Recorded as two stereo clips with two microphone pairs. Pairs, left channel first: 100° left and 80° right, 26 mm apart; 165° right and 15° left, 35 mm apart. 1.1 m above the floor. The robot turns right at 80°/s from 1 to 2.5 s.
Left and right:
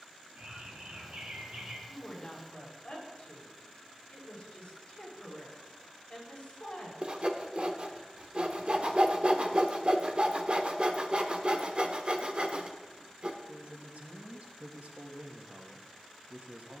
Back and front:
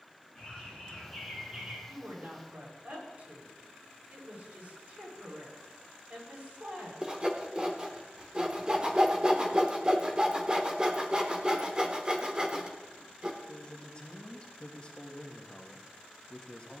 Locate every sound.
0.4 s a bird: 100° right, 5 m; by 1.8 s 40° right, 5 m
1.9 s a woman speaking: straight ahead, 6.5 m; by 6.9 s 50° left, 6.5 m
7.0 s sawing: 45° right, 1.1 m
13.5 s a man speaking: 105° right, 1.5 m